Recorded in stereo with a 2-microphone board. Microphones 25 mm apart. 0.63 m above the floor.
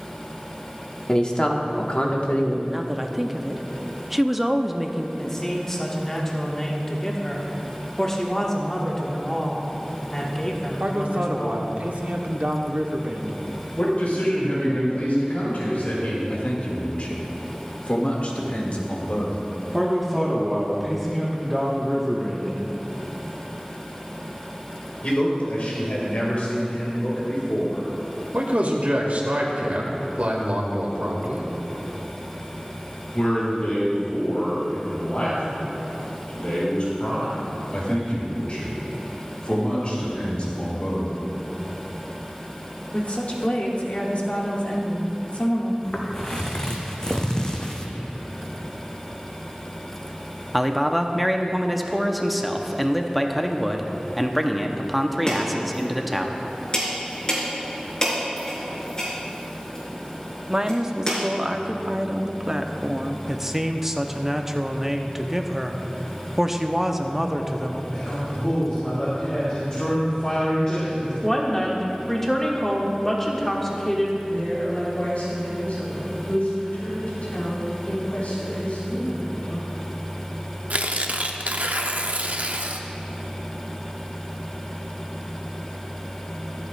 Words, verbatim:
And he stopped while contemplating. Now that I think of it, she was always making... It seemed such a natural name to give her, for she was a mother to them all, and gave them... Margot thought a while, pacing up and down the riverbed. What decision have you been pleased to come to, said he? I thank you, Lordship, for much depends upon both. Margot thought a while, pacing up and down the riverbed. He looked as she had never seen him look before. My cousin Jack's nightcap, replied Longueville promptly. Where they wore in the life, they was prime. I thank you, Lordship, for much depends upon both. With such blades ere this battle's ended, someone... Ali Baba married a woman as poor as himself, and lived by cutting wood and bringing it upon three asses into the town. Linus was still occupied on the platform. It seemed such a natural name to give her, for she was a mother to them. Pulls my left hand and turned fiery jet. One night, returning home, much intoxicated, there likewise in tears of whose returned to town in quest of his new.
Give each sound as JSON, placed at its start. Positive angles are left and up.
{"t": 1.1, "sound": "a man speaking", "side_deg": 30, "distance_m": 1.2}
{"t": 2.7, "sound": "a woman speaking", "side_deg": -5, "distance_m": 0.6}
{"t": 5.2, "sound": "a man speaking", "side_deg": 20, "distance_m": 1.4}
{"t": 10.8, "sound": "a man speaking", "side_deg": -65, "distance_m": 1.1}
{"t": 13.8, "sound": "a man speaking", "side_deg": 75, "distance_m": 4.5}
{"t": 16.3, "sound": "a man speaking", "side_deg": 60, "distance_m": 1.9}
{"t": 19.7, "sound": "a man speaking", "side_deg": 0, "distance_m": 1.2}
{"t": 25.0, "sound": "a man speaking", "side_deg": 55, "distance_m": 3.5}
{"t": 28.3, "sound": "a man speaking", "side_deg": -70, "distance_m": 2.0}
{"t": 33.1, "sound": "a man speaking", "side_deg": 50, "distance_m": 4.0}
{"t": 37.7, "sound": "a man speaking", "side_deg": 45, "distance_m": 4.5}
{"t": 42.9, "sound": "a woman speaking", "side_deg": 55, "distance_m": 1.7}
{"t": 45.8, "sound": "footsteps", "side_deg": 25, "distance_m": 2.0}
{"t": 50.5, "sound": "a man speaking", "side_deg": 0, "distance_m": 0.7}
{"t": 55.3, "sound": "chopping", "side_deg": 25, "distance_m": 4.5}
{"t": 60.5, "sound": "a woman speaking", "side_deg": -20, "distance_m": 0.7}
{"t": 63.3, "sound": "a man speaking", "side_deg": -10, "distance_m": 0.7}
{"t": 67.9, "sound": "a man speaking", "side_deg": 40, "distance_m": 3.5}
{"t": 71.2, "sound": "a woman speaking", "side_deg": 15, "distance_m": 1.7}
{"t": 74.2, "sound": "a woman speaking", "side_deg": 70, "distance_m": 3.5}
{"t": 80.7, "sound": "tearing paper", "side_deg": -60, "distance_m": 0.7}